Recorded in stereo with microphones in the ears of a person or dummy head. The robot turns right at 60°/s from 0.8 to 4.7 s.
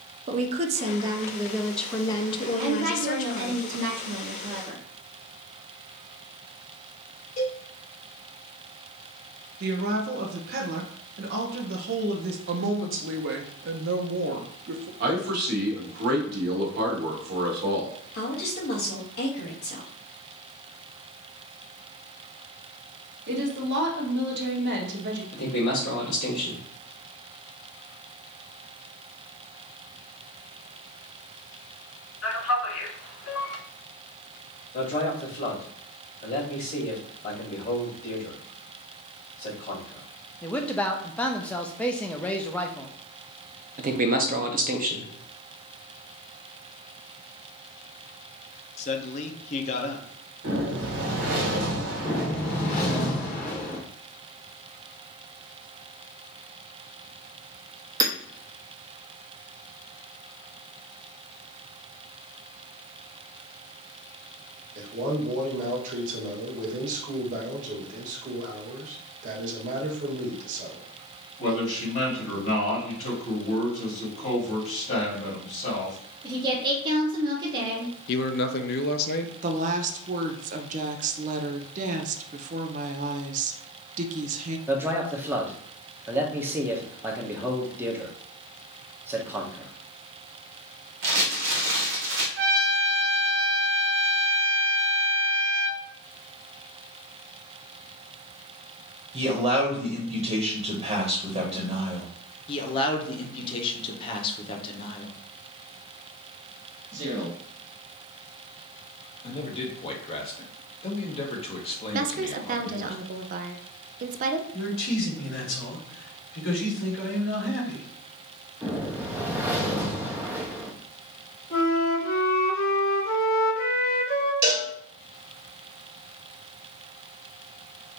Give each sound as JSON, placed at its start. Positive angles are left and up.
{"t": 0.3, "sound": "a woman speaking", "azimuth_deg": -50, "distance_m": 0.6}
{"t": 2.6, "sound": "a woman speaking", "azimuth_deg": -155, "distance_m": 1.2}
{"t": 7.4, "sound": "a cowbell", "side_deg": 45, "distance_m": 2.0}
{"t": 9.6, "sound": "a woman speaking", "side_deg": -50, "distance_m": 0.8}
{"t": 12.5, "sound": "a woman speaking", "side_deg": -60, "distance_m": 0.8}
{"t": 15.0, "sound": "a man speaking", "side_deg": -55, "distance_m": 1.5}
{"t": 18.1, "sound": "a woman speaking", "side_deg": 60, "distance_m": 1.7}
{"t": 23.3, "sound": "a woman speaking", "side_deg": -65, "distance_m": 1.4}
{"t": 25.3, "sound": "a man speaking", "side_deg": 65, "distance_m": 2.0}
{"t": 32.2, "sound": "a man speaking", "side_deg": 90, "distance_m": 2.0}
{"t": 34.7, "sound": "a man speaking", "side_deg": 45, "distance_m": 2.5}
{"t": 40.4, "sound": "a man speaking", "side_deg": 10, "distance_m": 0.6}
{"t": 43.8, "sound": "a man speaking", "side_deg": -40, "distance_m": 0.7}
{"t": 48.8, "sound": "a man speaking", "side_deg": 40, "distance_m": 0.7}
{"t": 50.4, "sound": "a whoosh", "side_deg": -70, "distance_m": 1.5}
{"t": 52.0, "sound": "a whoosh", "side_deg": 50, "distance_m": 1.3}
{"t": 58.0, "sound": "hammering", "side_deg": -20, "distance_m": 0.9}
{"t": 64.8, "sound": "a man speaking", "side_deg": -40, "distance_m": 1.7}
{"t": 71.4, "sound": "a man speaking", "side_deg": 35, "distance_m": 2.5}
{"t": 76.2, "sound": "a woman speaking", "side_deg": -25, "distance_m": 1.0}
{"t": 78.1, "sound": "a man speaking", "side_deg": 55, "distance_m": 0.5}
{"t": 79.4, "sound": "a woman speaking", "side_deg": -35, "distance_m": 0.5}
{"t": 84.7, "sound": "a man speaking", "side_deg": -10, "distance_m": 0.9}
{"t": 91.0, "sound": "crumpling", "side_deg": -65, "distance_m": 1.3}
{"t": 92.4, "sound": "a trumpet", "side_deg": -65, "distance_m": 0.9}
{"t": 99.1, "sound": "a man speaking", "side_deg": -30, "distance_m": 1.0}
{"t": 102.5, "sound": "a man speaking", "side_deg": 30, "distance_m": 0.9}
{"t": 106.9, "sound": "a man speaking", "side_deg": -30, "distance_m": 2.0}
{"t": 109.2, "sound": "a man speaking", "side_deg": 35, "distance_m": 1.0}
{"t": 111.9, "sound": "a woman speaking", "side_deg": -40, "distance_m": 0.5}
{"t": 114.5, "sound": "a man speaking", "side_deg": 70, "distance_m": 2.5}
{"t": 118.6, "sound": "a whoosh", "side_deg": -10, "distance_m": 0.7}
{"t": 121.5, "sound": "a flute", "side_deg": 45, "distance_m": 2.5}
{"t": 124.4, "sound": "a cowbell", "side_deg": -25, "distance_m": 1.9}